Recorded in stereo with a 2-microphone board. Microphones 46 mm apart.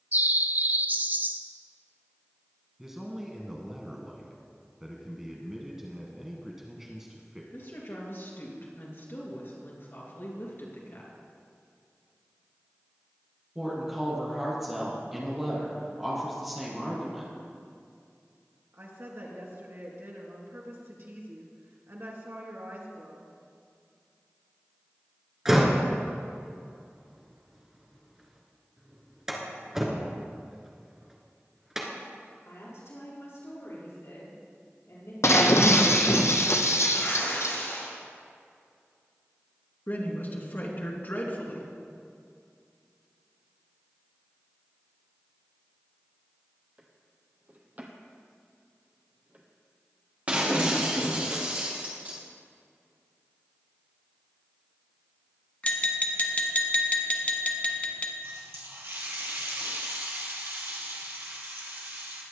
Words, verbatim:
It is only in the latter light that it can be admitted to have any pretensions to fairness. Mister Jarvis stooped, and still whistling softly, lifted the cat. Morton Culver Hartzell, in a letter, offers the same argument. I said that yesterday at dinner on purpose to tease you, and I saw your eyes glow. "I have to tell you my story," he said, "and then you Granny must have frightened her dreadfully.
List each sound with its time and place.
0.1 s a bird: 40° right (ahead or behind), 0.7 m
2.8 s a man speaking: 10° right (ahead or behind), 1.4 m
7.5 s a woman speaking: 50° left (ahead or behind), 2.5 m
13.6 s a woman speaking: 5° right (ahead or behind), 4 m
18.7 s a woman speaking: 55° right (ahead or behind), 3 m
25.4 s a door slam: 10° right (ahead or behind), 1.9 m
32.5 s a woman speaking: 65° left (ahead or behind), 4.5 m
35.2 s breaking glass: 75° left (ahead or behind), 1.2 m
37.0 s tearing paper: 60° left (ahead or behind), 5 m
39.9 s a man speaking: 40° left (ahead or behind), 2.5 m
46.8 s a drawer: 35° right (ahead or behind), 1.5 m
50.3 s breaking glass: 30° right (ahead or behind), 3 m
55.6 s tapping: 30° left (ahead or behind), 1.3 m
58.2 s a running tap: 60° right (ahead or behind), 2.5 m